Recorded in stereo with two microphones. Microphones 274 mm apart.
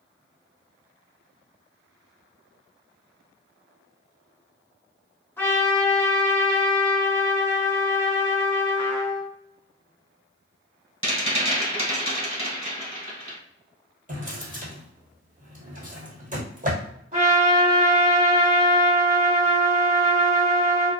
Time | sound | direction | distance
5.4 | a trumpet | 10° left (ahead or behind) | 1.4 m
11.0 | a rattle | 20° left (ahead or behind) | 1.5 m
14.1 | a drawer | 30° right (ahead or behind) | 1.3 m
17.1 | a trumpet | 30° right (ahead or behind) | 1.3 m